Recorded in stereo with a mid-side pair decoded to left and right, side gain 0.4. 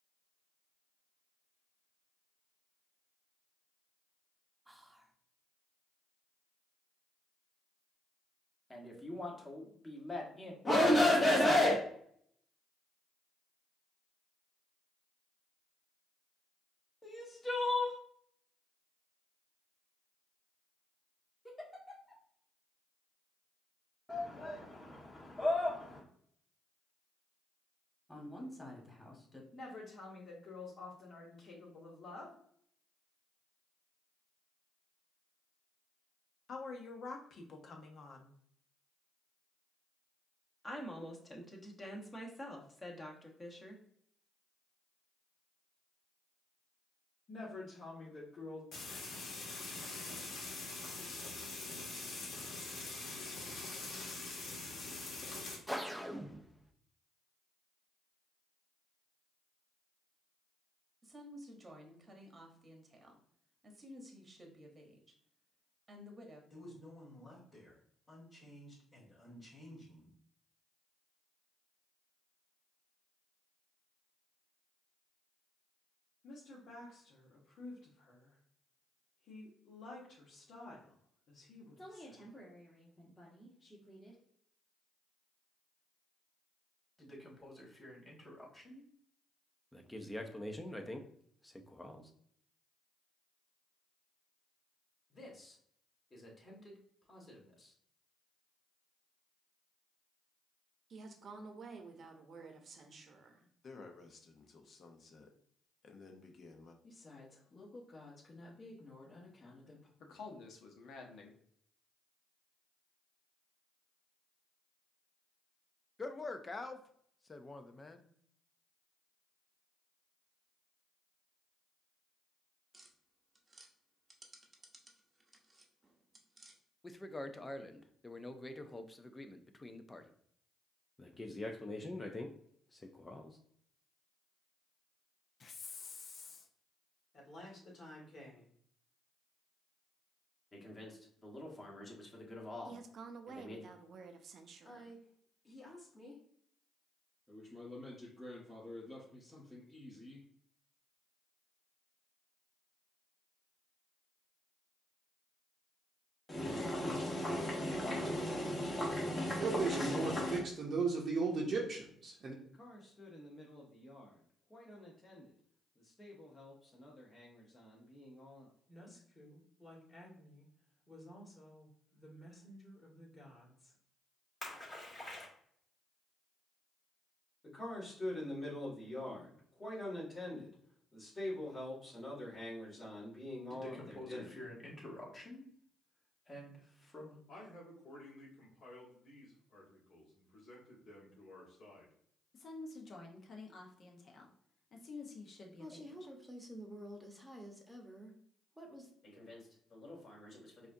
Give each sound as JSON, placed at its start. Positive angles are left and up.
{"t": 4.7, "sound": "whispering", "azimuth_deg": -15, "distance_m": 0.9}
{"t": 8.7, "sound": "a man speaking", "azimuth_deg": 15, "distance_m": 1.4}
{"t": 10.7, "sound": "a shout", "azimuth_deg": 30, "distance_m": 1.0}
{"t": 17.0, "sound": "crying", "azimuth_deg": 25, "distance_m": 1.2}
{"t": 21.4, "sound": "a giggle", "azimuth_deg": 10, "distance_m": 1.3}
{"t": 24.1, "sound": "a shout", "azimuth_deg": 20, "distance_m": 1.6}
{"t": 28.1, "sound": "a man speaking", "azimuth_deg": 5, "distance_m": 1.8}
{"t": 29.5, "sound": "a woman speaking", "azimuth_deg": 40, "distance_m": 2.0}
{"t": 36.5, "sound": "a woman speaking", "azimuth_deg": 55, "distance_m": 0.9}
{"t": 40.6, "sound": "a woman speaking", "azimuth_deg": 20, "distance_m": 1.2}
{"t": 47.3, "sound": "a woman speaking", "azimuth_deg": 55, "distance_m": 1.5}
{"t": 48.7, "sound": "frying", "azimuth_deg": 65, "distance_m": 1.4}
{"t": 55.7, "sound": "a whoosh", "azimuth_deg": -5, "distance_m": 0.5}
{"t": 61.0, "sound": "a woman speaking", "azimuth_deg": -30, "distance_m": 1.0}
{"t": 66.5, "sound": "a man speaking", "azimuth_deg": 20, "distance_m": 2.5}
{"t": 76.2, "sound": "a woman speaking", "azimuth_deg": 70, "distance_m": 1.2}
{"t": 81.8, "sound": "a woman speaking", "azimuth_deg": 15, "distance_m": 1.4}
{"t": 87.0, "sound": "a man speaking", "azimuth_deg": 15, "distance_m": 2.5}
{"t": 89.7, "sound": "a man speaking", "azimuth_deg": 5, "distance_m": 0.7}
{"t": 95.1, "sound": "a man speaking", "azimuth_deg": 30, "distance_m": 1.9}
{"t": 100.9, "sound": "a woman speaking", "azimuth_deg": -55, "distance_m": 0.8}
{"t": 103.6, "sound": "a man speaking", "azimuth_deg": 50, "distance_m": 0.9}
{"t": 106.8, "sound": "a woman speaking", "azimuth_deg": 35, "distance_m": 1.5}
{"t": 110.0, "sound": "a man speaking", "azimuth_deg": 65, "distance_m": 1.0}
{"t": 116.0, "sound": "a man speaking", "azimuth_deg": 25, "distance_m": 0.6}
{"t": 122.7, "sound": "tapping", "azimuth_deg": -30, "distance_m": 0.8}
{"t": 126.8, "sound": "a man speaking", "azimuth_deg": 15, "distance_m": 0.6}
{"t": 131.0, "sound": "a man speaking", "azimuth_deg": 20, "distance_m": 0.5}
{"t": 135.4, "sound": "a hiss", "azimuth_deg": 50, "distance_m": 0.6}
{"t": 137.1, "sound": "a man speaking", "azimuth_deg": 50, "distance_m": 2.0}
{"t": 140.5, "sound": "a man speaking", "azimuth_deg": 20, "distance_m": 1.5}
{"t": 142.7, "sound": "a woman speaking", "azimuth_deg": -60, "distance_m": 0.6}
{"t": 144.7, "sound": "a woman speaking", "azimuth_deg": 30, "distance_m": 2.0}
{"t": 147.3, "sound": "a man speaking", "azimuth_deg": 5, "distance_m": 2.0}
{"t": 156.3, "sound": "boiling", "azimuth_deg": 25, "distance_m": 1.4}
{"t": 159.4, "sound": "a man speaking", "azimuth_deg": -55, "distance_m": 0.8}
{"t": 162.4, "sound": "a man speaking", "azimuth_deg": 25, "distance_m": 0.9}
{"t": 168.7, "sound": "a woman speaking", "azimuth_deg": 20, "distance_m": 2.0}
{"t": 174.4, "sound": "a splash", "azimuth_deg": 25, "distance_m": 2.5}
{"t": 177.4, "sound": "a man speaking", "azimuth_deg": 30, "distance_m": 2.0}
{"t": 183.5, "sound": "a man speaking", "azimuth_deg": 25, "distance_m": 1.7}
{"t": 187.3, "sound": "a man speaking", "azimuth_deg": 50, "distance_m": 1.7}
{"t": 192.3, "sound": "a woman speaking", "azimuth_deg": 45, "distance_m": 1.0}
{"t": 195.6, "sound": "a woman speaking", "azimuth_deg": -10, "distance_m": 1.0}
{"t": 199.0, "sound": "a man speaking", "azimuth_deg": 50, "distance_m": 2.5}